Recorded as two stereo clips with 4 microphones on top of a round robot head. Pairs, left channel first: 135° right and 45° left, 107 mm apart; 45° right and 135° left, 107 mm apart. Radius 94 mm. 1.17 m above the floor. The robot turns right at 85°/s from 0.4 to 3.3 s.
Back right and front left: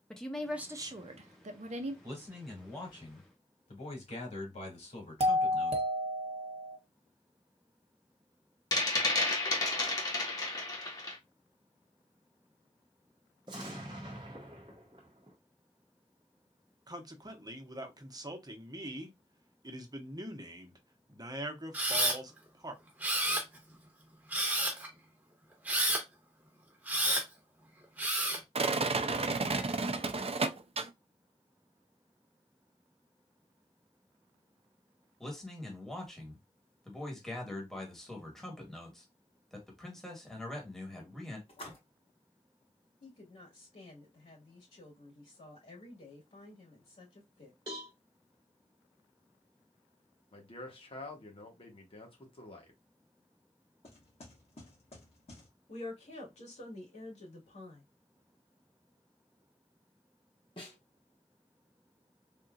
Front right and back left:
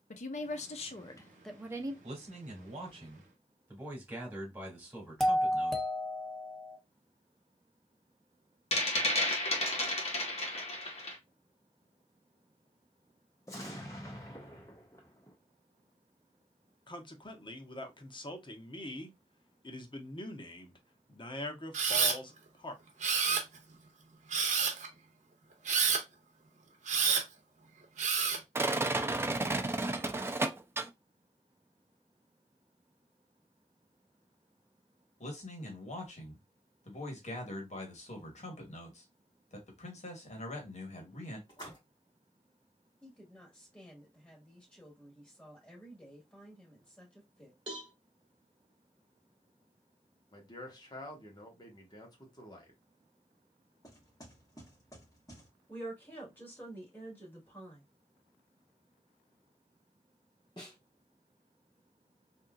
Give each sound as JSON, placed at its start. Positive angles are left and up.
{"t": 0.1, "sound": "a woman speaking", "azimuth_deg": -50, "distance_m": 0.7}
{"t": 2.0, "sound": "a man speaking", "azimuth_deg": 100, "distance_m": 2.0}
{"t": 5.2, "sound": "a doorbell", "azimuth_deg": 40, "distance_m": 1.1}
{"t": 8.7, "sound": "a rattle", "azimuth_deg": -75, "distance_m": 1.3}
{"t": 13.5, "sound": "an explosion", "azimuth_deg": 10, "distance_m": 0.5}
{"t": 16.9, "sound": "a man speaking", "azimuth_deg": -5, "distance_m": 0.9}
{"t": 21.7, "sound": "a camera shutter", "azimuth_deg": 120, "distance_m": 0.7}
{"t": 28.6, "sound": "a rattle", "azimuth_deg": 65, "distance_m": 0.5}
{"t": 35.2, "sound": "a man speaking", "azimuth_deg": -50, "distance_m": 1.4}
{"t": 41.5, "sound": "a splash", "azimuth_deg": -100, "distance_m": 2.5}
{"t": 43.0, "sound": "a woman speaking", "azimuth_deg": -120, "distance_m": 2.0}
{"t": 47.7, "sound": "a cowbell", "azimuth_deg": 95, "distance_m": 1.1}
{"t": 50.3, "sound": "a man speaking", "azimuth_deg": -100, "distance_m": 1.3}
{"t": 53.8, "sound": "knocking", "azimuth_deg": -105, "distance_m": 1.8}
{"t": 55.7, "sound": "a woman speaking", "azimuth_deg": -120, "distance_m": 2.0}
{"t": 60.6, "sound": "a snare drum", "azimuth_deg": -95, "distance_m": 1.0}